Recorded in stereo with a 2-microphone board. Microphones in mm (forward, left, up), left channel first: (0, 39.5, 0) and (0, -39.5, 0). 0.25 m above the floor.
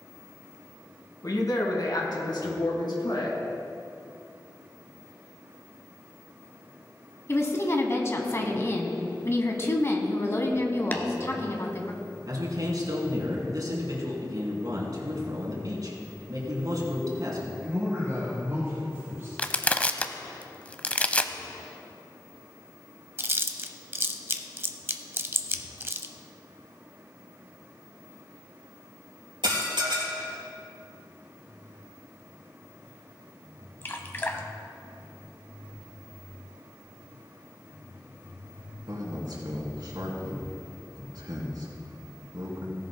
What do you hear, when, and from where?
1.2 s a woman speaking: 55° left (ahead or behind), 2 m; by 3.4 s 70° left (ahead or behind), 3.5 m
7.3 s a woman speaking: 35° left (ahead or behind), 1.6 m
10.9 s tapping: 25° left (ahead or behind), 1.1 m
12.3 s a man speaking: 55° right (ahead or behind), 2.5 m
17.6 s a man speaking: 30° right (ahead or behind), 4.5 m
19.4 s crushing: 20° left (ahead or behind), 0.5 m
23.2 s chewing: 30° right (ahead or behind), 0.7 m
29.4 s dishes clattering: 80° right, 3.5 m
33.8 s dripping: 25° left (ahead or behind), 1.1 m
38.9 s a man speaking: 65° right (ahead or behind), 3 m